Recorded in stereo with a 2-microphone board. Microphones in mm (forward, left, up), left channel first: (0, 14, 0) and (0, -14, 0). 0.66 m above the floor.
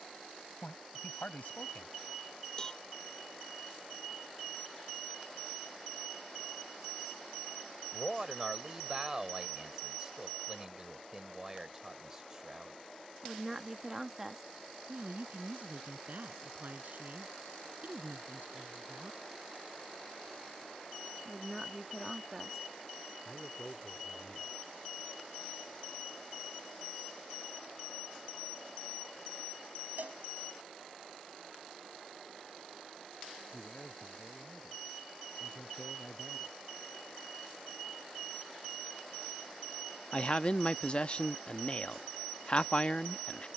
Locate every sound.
0.6 s a man speaking: 60° left (ahead or behind)
2.6 s a cowbell: 20° left (ahead or behind)
7.9 s a man speaking: 20° right (ahead or behind)
13.2 s a woman speaking: 15° right (ahead or behind)
14.9 s a woman speaking: 60° right (ahead or behind)
21.2 s a woman speaking: 10° right (ahead or behind)
23.2 s a man speaking: 25° left (ahead or behind)
30.0 s a cowbell: 75° right (ahead or behind)
33.5 s a man speaking: 50° left (ahead or behind)
40.1 s a man speaking: 30° left (ahead or behind)